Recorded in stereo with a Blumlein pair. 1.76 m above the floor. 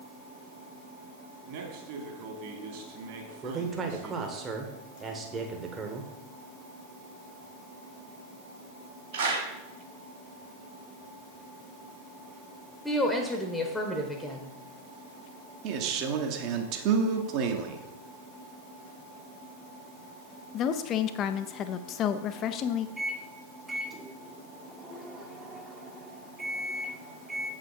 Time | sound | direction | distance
1.5 | a man speaking | 50° right | 2.5 m
3.4 | a man speaking | 20° right | 1.3 m
9.1 | a clap | 70° right | 2.5 m
12.8 | a woman speaking | 10° left | 1.1 m
15.6 | a man speaking | 40° right | 1.3 m
20.5 | a woman speaking | 35° left | 0.7 m
23.0 | a microwave | 10° right | 1.1 m